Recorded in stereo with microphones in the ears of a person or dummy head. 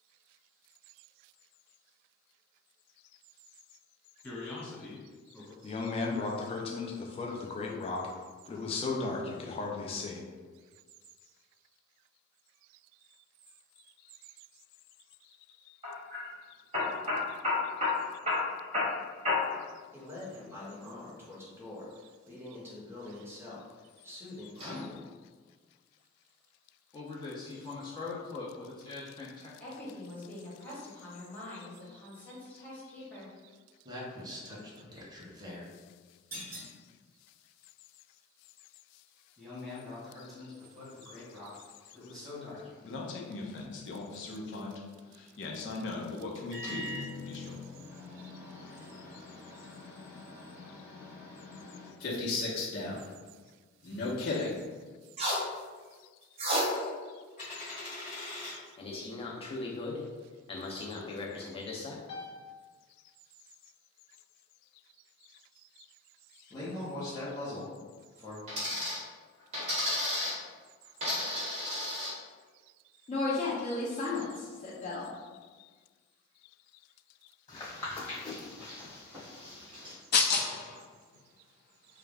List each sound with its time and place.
4.2 s a man speaking: 10° left (ahead or behind), 1.3 m
5.6 s a man speaking: 30° left (ahead or behind), 0.5 m
15.8 s hammering: 40° right (ahead or behind), 1.8 m
19.9 s a man speaking: 15° right (ahead or behind), 1.0 m
24.6 s a microwave: 35° right (ahead or behind), 1.9 m
26.9 s a man speaking: 25° left (ahead or behind), 0.6 m
29.6 s a woman speaking: 10° left (ahead or behind), 1.4 m
33.9 s a man speaking: 25° right (ahead or behind), 0.8 m
36.3 s a clunk: 15° right (ahead or behind), 1.9 m
39.4 s a man speaking: centre (ahead or behind), 1.6 m
42.8 s a man speaking: 55° left (ahead or behind), 0.7 m
46.5 s a microwave: 15° right (ahead or behind), 1.1 m
52.0 s a man speaking: 65° left (ahead or behind), 1.0 m
55.2 s tape being pulled: 25° right (ahead or behind), 0.6 m
57.4 s a dropped coin: 40° left (ahead or behind), 1.2 m
58.8 s a man speaking: 35° left (ahead or behind), 0.6 m
62.1 s a piano: 30° left (ahead or behind), 0.8 m
66.5 s a man speaking: 15° left (ahead or behind), 0.8 m
68.5 s a dropped coin: 40° right (ahead or behind), 1.4 m
73.1 s a woman speaking: 35° left (ahead or behind), 0.7 m
77.5 s footsteps: 20° left (ahead or behind), 1.7 m; by 80.0 s 30° right (ahead or behind), 2 m
80.1 s tearing paper: 55° left (ahead or behind), 0.5 m